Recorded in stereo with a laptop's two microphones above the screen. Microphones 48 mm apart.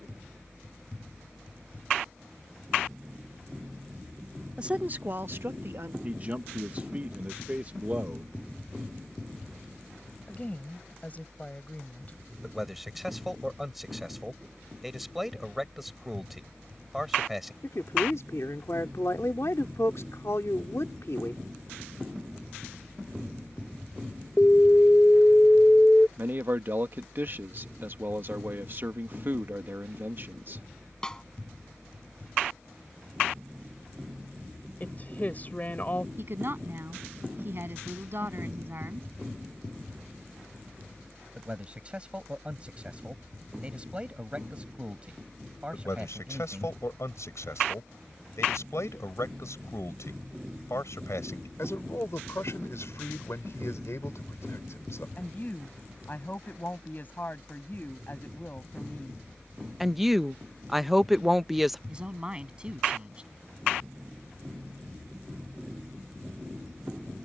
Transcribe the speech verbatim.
A sudden squall struck the island. He jumped to his feet and his face glowed. Again, as if by agreement. But whether successful or unsuccessful, they displayed a reckless cruelty, far surpassing. If you please, Peter inquired politely, why do folks call you Wood Pewee? Many of our delicate dishes, as well as our way of serving food, are their inventions. A hiss ran all. He could not now. He had his little daughter in his arms. But whether successful or unsuccessful, they displayed a reckless cruelty, far surpassing Whether successful anything. or unsuccessful, they displayed a reckless cruelty, far surpassing. As a rule, the Prussian is freed when he is able to protect himself. And you, I hope it won't be as hard for you as it will for me. And you, I hope it won't be as... His own mind, too, changed.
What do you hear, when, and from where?
4.6 s a man speaking: 20° right (ahead or behind); by 5.9 s 60° right (ahead or behind)
6.0 s a man speaking: 30° right (ahead or behind)
10.3 s a woman speaking: 35° left (ahead or behind)
12.4 s a man speaking: 5° right (ahead or behind)
17.6 s a man speaking: 75° left (ahead or behind)
24.4 s an alarm: 40° left (ahead or behind)
26.2 s a man speaking: 45° right (ahead or behind)
31.0 s a snare drum: 15° left (ahead or behind)
34.8 s a woman speaking: 35° left (ahead or behind)
36.2 s a woman speaking: 50° right (ahead or behind)
41.4 s a man speaking: 25° right (ahead or behind)
45.7 s a man speaking: 80° left
51.6 s a man speaking: 70° left (ahead or behind)
55.2 s a woman speaking: 40° left (ahead or behind)
59.8 s a woman speaking: 5° right (ahead or behind)
61.9 s a man speaking: 20° right (ahead or behind)